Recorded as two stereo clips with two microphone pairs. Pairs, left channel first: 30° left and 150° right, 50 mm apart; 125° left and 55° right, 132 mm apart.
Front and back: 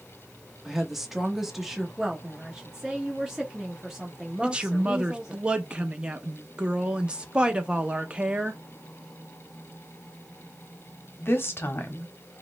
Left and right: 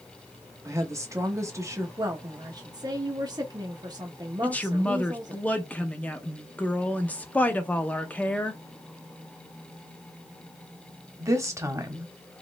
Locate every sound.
0.7 s a woman speaking: 75° right, 0.9 m
2.0 s a woman speaking: 80° right, 0.8 m
4.4 s a woman speaking: 175° right, 0.6 m
11.2 s a woman speaking: 5° left, 1.0 m